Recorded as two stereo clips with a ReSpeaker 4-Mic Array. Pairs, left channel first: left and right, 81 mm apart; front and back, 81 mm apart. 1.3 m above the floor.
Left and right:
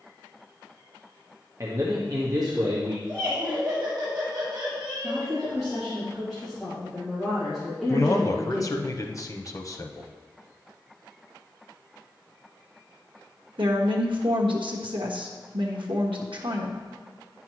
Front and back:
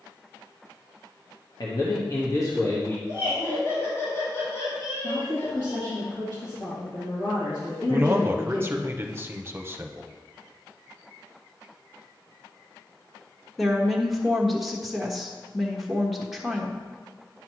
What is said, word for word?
And living in this way, we Dogs in the procession approached the spot with their marauders with On energy and onlooker, it certainly vigor. didn't seem so simple. There are many forms of success, many forms of triumph.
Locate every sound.
1.6 s a man speaking: 35° right, 1.1 m; by 3.0 s 55° right, 1.9 m
3.1 s laughter: 35° right, 3 m
5.0 s a woman speaking: straight ahead, 3 m
7.9 s a man speaking: 125° left, 0.7 m
13.6 s a woman speaking: 90° right, 1.2 m